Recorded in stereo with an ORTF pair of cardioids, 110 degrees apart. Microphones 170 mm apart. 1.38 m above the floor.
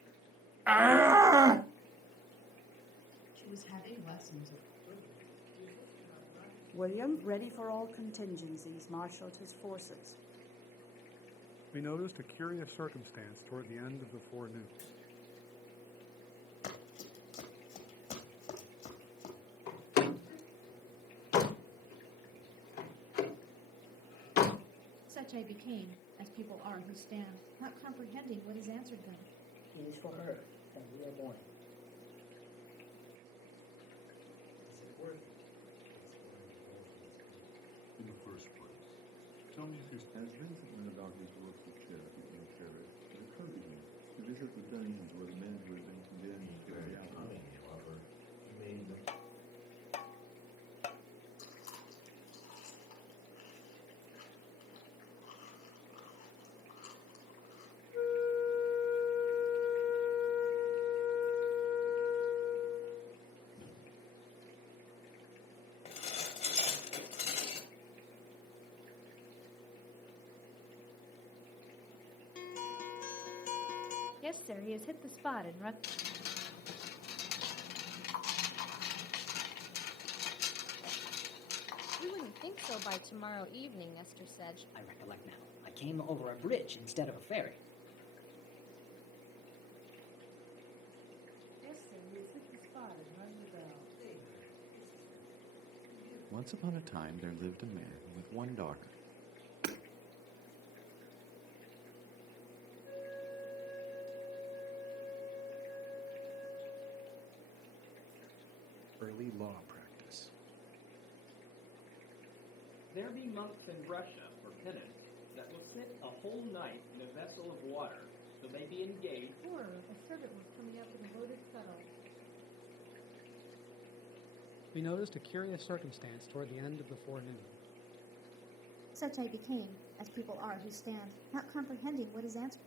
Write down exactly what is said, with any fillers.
Ah! She was having lessons of William, ready for all contingencies, marshaled his forces. We noticed a curious circumstance toward the end of the forenoon. Such I became, as people are who stand, not comprehending what is answered them. It is for her that we are born. Is it worth it? In the first place, Jean-Jesus, as Vincent went about his work of charity in Paris, it occurred to him to visit the dungeons where the men who had been condemned to reality. However, he made them. Yes, sir, he has hit the spot and run. We wouldn't think so by tomorrow evening, Esther said. I recollect now. I came over a bridge instead of a ferry. Yes, sir, he has hit the spot and run the bell. Once upon a time, there lived a man with one daughter. Early law practice. There be monks in Russia for penance that will sit a whole night in a vessel of water, so they be engaged. Or a servant was coming up in a loaded kettle. We noticed a curious circumstance toward the end of the forenoon. Such I became, as people are who stand, not comprehending what is answered.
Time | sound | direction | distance
0.7 | a shout | 10° right | 1.7 m
3.4 | a woman speaking | 50° left | 4.5 m
4.9 | a man speaking | 55° left | 4 m
6.7 | a woman speaking | 15° left | 1.2 m
11.7 | a man speaking | 15° left | 0.5 m
14.8 | a clunk | 65° left | 6 m
16.6 | running footsteps | 50° left | 4.5 m
19.7 | a door slam | 70° left | 3 m
25.1 | a woman speaking | 60° right | 1.2 m
29.7 | a man speaking | 45° left | 2.5 m
34.6 | a man speaking | 65° left | 5 m
38.0 | a man speaking | 35° left | 2.5 m
40.1 | a man speaking | 50° right | 1.4 m
46.4 | a man speaking | 65° left | 6 m
49.1 | tapping | 45° left | 0.7 m
51.4 | chewing | 55° left | 5 m
57.9 | a flute | 65° left | 2.5 m
63.6 | an explosion | 25° left | 1.2 m
65.8 | dishes clattering | 45° left | 3.5 m
72.3 | a guitar | 55° left | 1.8 m
74.2 | a woman speaking | 5° left | 1.3 m
75.8 | dripping | 70° left | 1.2 m
82.0 | a woman speaking | 25° left | 0.7 m
84.8 | a man speaking | 40° left | 1.4 m
91.6 | a woman speaking | 50° right | 2 m
94.0 | a man speaking | 70° left | 5 m
96.3 | a man speaking | 55° right | 0.7 m
99.6 | hammering | 70° right | 2 m
102.8 | a flute | 65° left | 5 m
109.0 | a man speaking | 65° right | 0.7 m
112.9 | a man speaking | 45° left | 1.8 m
119.4 | a woman speaking | 55° right | 1.1 m
124.7 | a man speaking | 30° left | 0.5 m
128.9 | a woman speaking | 20° right | 1.4 m